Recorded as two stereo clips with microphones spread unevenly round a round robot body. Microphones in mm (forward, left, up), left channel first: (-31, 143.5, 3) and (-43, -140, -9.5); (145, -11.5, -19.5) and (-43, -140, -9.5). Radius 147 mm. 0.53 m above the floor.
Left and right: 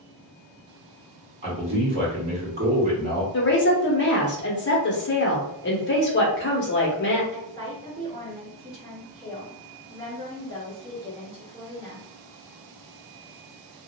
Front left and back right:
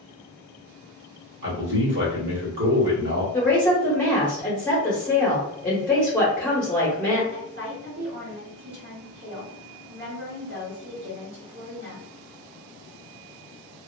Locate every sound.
1.4 s a man speaking: 150° right, 1.3 m
3.3 s a woman speaking: 115° left, 0.9 m
7.3 s a woman speaking: 135° right, 1.6 m